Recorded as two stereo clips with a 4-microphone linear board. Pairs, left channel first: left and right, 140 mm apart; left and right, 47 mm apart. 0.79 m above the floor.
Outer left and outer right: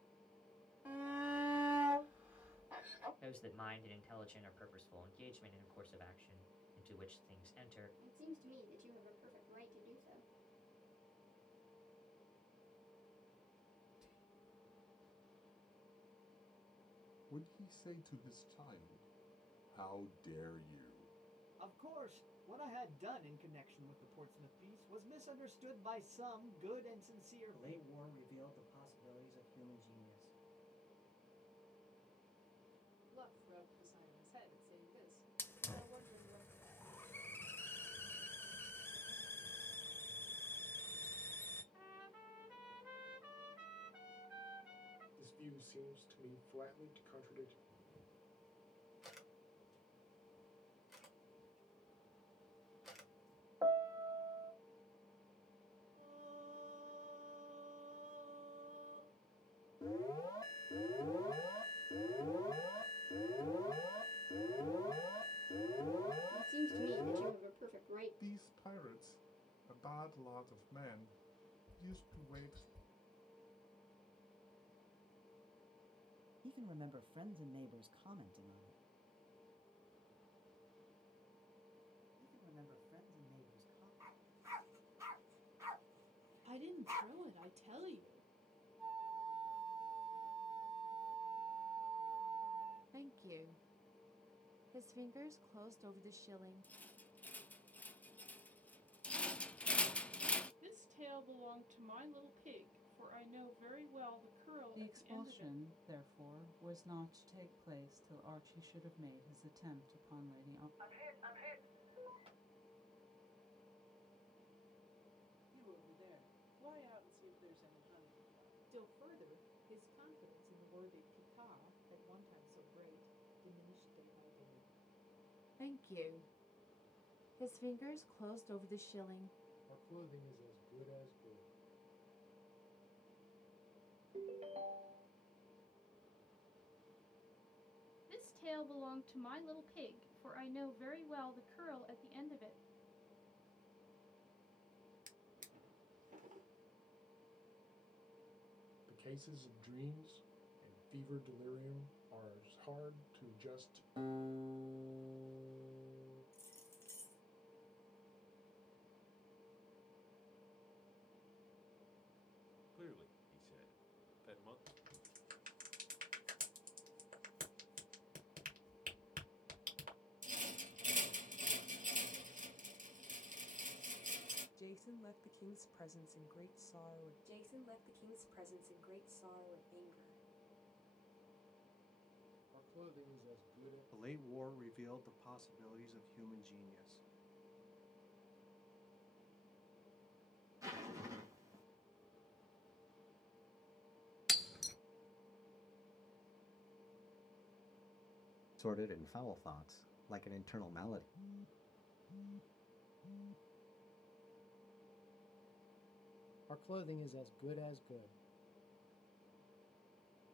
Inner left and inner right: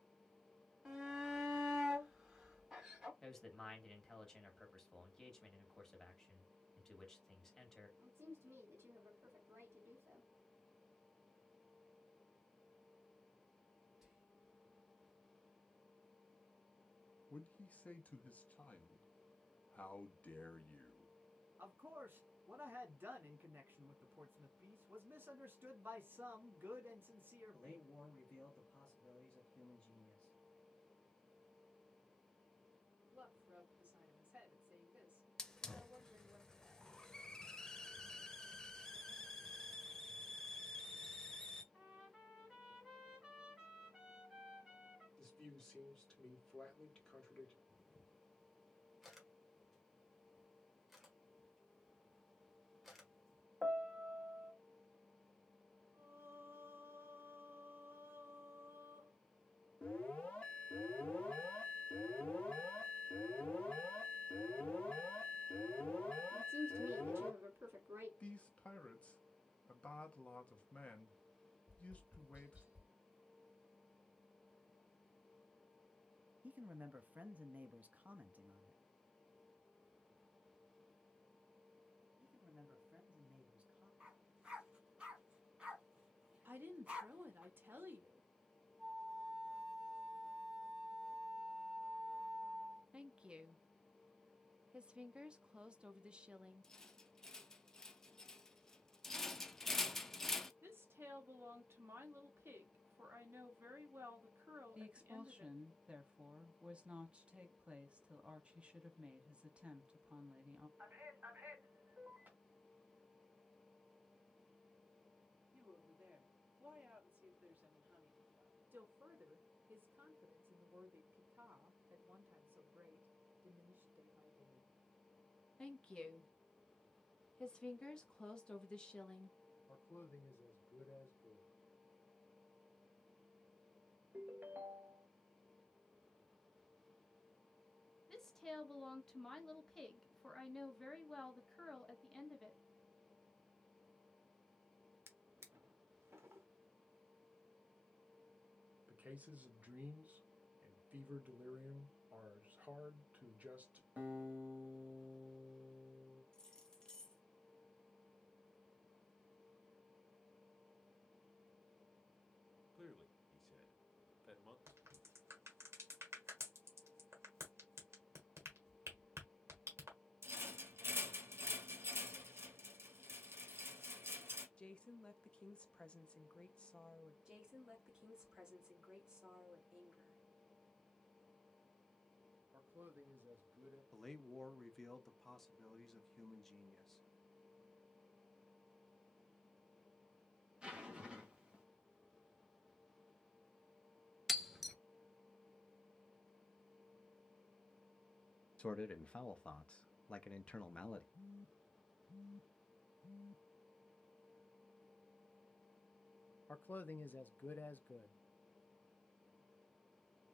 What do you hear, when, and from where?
0.8 s a shout: 15° right (ahead or behind), 2.5 m
3.2 s a man speaking: 10° left (ahead or behind), 1.2 m
8.0 s a woman speaking: 65° right (ahead or behind), 1.8 m
14.0 s whispering: 5° right (ahead or behind), 2.5 m
17.3 s a man speaking: 30° left (ahead or behind), 0.8 m
21.6 s a man speaking: 55° right (ahead or behind), 1.5 m
27.5 s a man speaking: 20° left (ahead or behind), 1.6 m
33.1 s a woman speaking: 35° right (ahead or behind), 1.8 m
35.4 s a hiss: 15° left (ahead or behind), 0.6 m
41.7 s a trumpet: 10° right (ahead or behind), 2.5 m
45.2 s a man speaking: 15° left (ahead or behind), 2 m
47.7 s a camera shutter: centre (ahead or behind), 1.4 m
53.6 s a piano: 25° right (ahead or behind), 0.6 m
55.9 s singing: 60° right (ahead or behind), 0.6 m
59.8 s an alarm: 25° left (ahead or behind), 1.4 m
66.3 s a woman speaking: 65° right (ahead or behind), 2 m
68.2 s a man speaking: 30° left (ahead or behind), 1.1 m
71.7 s tapping: 30° right (ahead or behind), 2.5 m
76.4 s a man speaking: 35° right (ahead or behind), 0.6 m
82.2 s a man speaking: 25° right (ahead or behind), 1.3 m
84.0 s a dog barking: 20° right (ahead or behind), 1.8 m
86.5 s a woman speaking: 50° right (ahead or behind), 1.0 m
88.8 s a flute: 5° right (ahead or behind), 1.0 m
92.9 s a woman speaking: 20° right (ahead or behind), 0.7 m
96.6 s a rattle: 10° left (ahead or behind), 0.5 m
99.0 s a rattle: 10° left (ahead or behind), 0.5 m
100.6 s a woman speaking: 60° right (ahead or behind), 1.3 m
104.8 s a woman speaking: 25° right (ahead or behind), 0.9 m
110.8 s a man speaking: 40° right (ahead or behind), 1.3 m
115.5 s a woman speaking: 35° right (ahead or behind), 2 m
118.7 s a woman speaking: 50° right (ahead or behind), 1.1 m
125.6 s a woman speaking: 20° left (ahead or behind), 1.1 m
129.7 s a man speaking: 55° left (ahead or behind), 1.7 m
134.1 s a ringtone: 50° right (ahead or behind), 0.5 m
138.1 s a woman speaking: 10° left (ahead or behind), 1.0 m
145.1 s a drawer: 65° right (ahead or behind), 0.9 m
148.9 s a man speaking: 35° right (ahead or behind), 1.7 m
154.0 s a guitar: 35° right (ahead or behind), 1.3 m
156.3 s keys jangling: 15° left (ahead or behind), 0.9 m
162.8 s a man speaking: 5° left (ahead or behind), 0.8 m
164.7 s a crack: 85° right, 1.4 m
170.2 s a rattle: 65° right (ahead or behind), 0.9 m
174.6 s a woman speaking: 25° left (ahead or behind), 0.5 m
177.2 s a woman speaking: 20° right (ahead or behind), 2 m
182.5 s a man speaking: 45° right (ahead or behind), 0.9 m
183.9 s a man speaking: 5° left (ahead or behind), 0.7 m
190.6 s a zipper: 25° right (ahead or behind), 1.2 m
194.3 s breaking glass: centre (ahead or behind), 0.7 m
198.6 s a man speaking: 25° left (ahead or behind), 0.5 m
201.1 s a phone buzzing: 55° left (ahead or behind), 0.5 m
206.5 s a man speaking: 40° left (ahead or behind), 0.5 m